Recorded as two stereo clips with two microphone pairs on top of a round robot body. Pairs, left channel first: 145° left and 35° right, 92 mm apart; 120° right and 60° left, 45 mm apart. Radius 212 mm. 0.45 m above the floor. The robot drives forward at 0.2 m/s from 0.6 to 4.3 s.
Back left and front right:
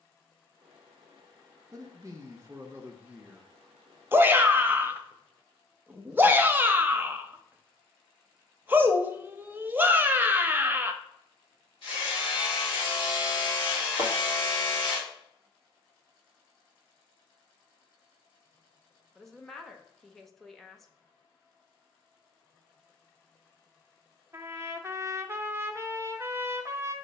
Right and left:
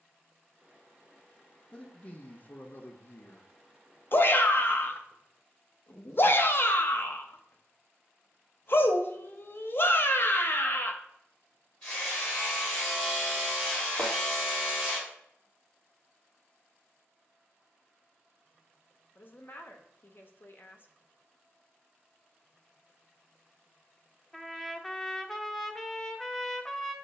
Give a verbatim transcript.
Let it be for another year. Hoo-yah! Woo-yah! Hoo-wah! What is the matter? He hastily asked.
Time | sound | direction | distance
1.7 | a man speaking | 55° right | 0.8 m
4.1 | a shout | 90° right | 0.8 m
11.8 | hammering | 175° left | 2.5 m
14.0 | a thud | 175° left | 2.0 m
19.1 | a woman speaking | 130° right | 0.9 m
24.3 | a trumpet | 25° right | 0.8 m